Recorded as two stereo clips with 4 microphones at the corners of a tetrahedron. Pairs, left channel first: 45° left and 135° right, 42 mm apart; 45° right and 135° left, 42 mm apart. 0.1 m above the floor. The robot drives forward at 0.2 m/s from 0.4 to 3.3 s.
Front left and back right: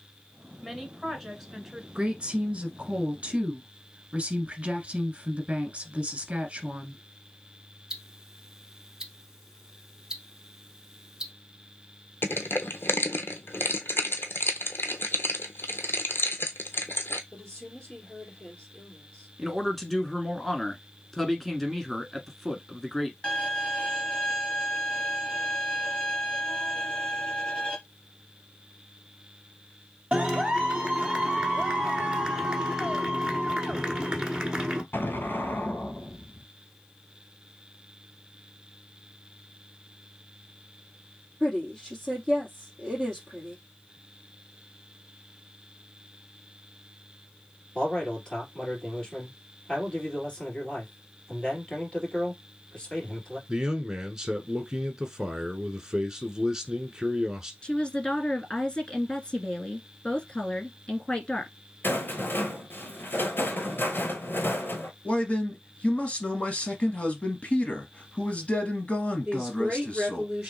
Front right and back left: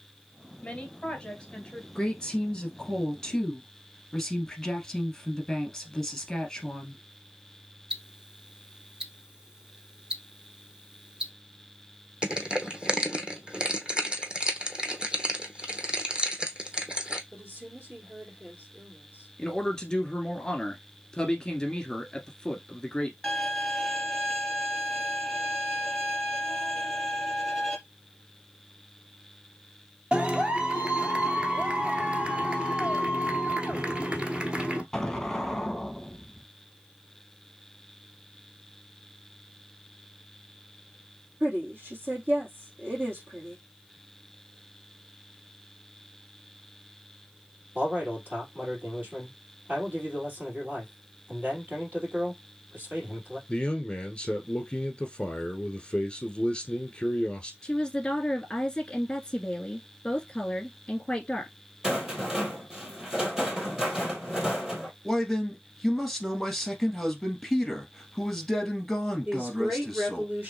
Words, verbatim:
Many projects entered. Great seams of coal, too, were seen projecting from the banks of the Saskatchewan. But as soon as he heard of his illness... In order to do her more honor, Tubby came to meet her at the foot of the great... Pretty, she said. Yes, it is pretty. All right, old top, muttered the Englishman. I will give you the lesson of your life. And then, turning to the girl, persuade him to let... The young man sat looking at the fire with a face of listening curiosity. She was the daughter of Isaac and Betsy Bailey, both colored and quite dark. Why then, you must know my second husband, Peter, who is dead and gone, God rest his soul.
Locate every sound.
0.6 s a woman speaking: 35° right, 1.5 m; by 1.9 s 50° right, 1.4 m
1.9 s a woman speaking: 95° right, 1.4 m; by 7.0 s 115° right, 1.4 m
7.9 s ticking: 165° left, 0.9 m
12.2 s crushing: 70° left, 0.7 m
17.3 s a woman speaking: 105° left, 3 m
19.4 s a man speaking: 25° right, 1.1 m
23.2 s a violin: 55° left, 1.6 m
30.1 s a clap: 170° left, 1.1 m
34.9 s an explosion: 40° left, 1.0 m
41.4 s a woman speaking: 130° left, 2 m
47.8 s a man speaking: 115° left, 3 m
53.5 s a man speaking: 75° right, 1.2 m
57.6 s a woman speaking: 15° left, 1.2 m
61.8 s a rattle: 65° left, 1.2 m
65.0 s a man speaking: 50° left, 1.5 m
69.2 s a woman speaking: 155° left, 1.8 m